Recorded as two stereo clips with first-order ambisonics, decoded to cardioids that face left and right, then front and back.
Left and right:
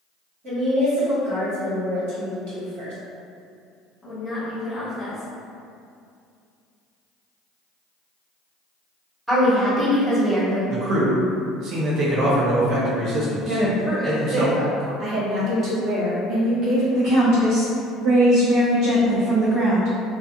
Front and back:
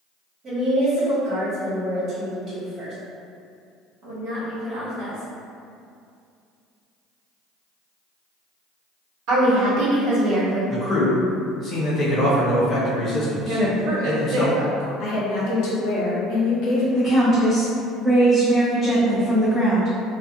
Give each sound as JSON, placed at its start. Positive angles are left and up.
{"t": 0.4, "sound": "a woman speaking", "azimuth_deg": -115, "distance_m": 1.6}
{"t": 4.0, "sound": "a woman speaking", "azimuth_deg": 170, "distance_m": 1.4}
{"t": 9.3, "sound": "a woman speaking", "azimuth_deg": -170, "distance_m": 1.2}
{"t": 10.7, "sound": "a man speaking", "azimuth_deg": -60, "distance_m": 0.7}
{"t": 13.5, "sound": "a woman speaking", "azimuth_deg": -170, "distance_m": 0.7}
{"t": 15.0, "sound": "a woman speaking", "azimuth_deg": -30, "distance_m": 0.9}
{"t": 16.9, "sound": "a woman speaking", "azimuth_deg": -90, "distance_m": 0.9}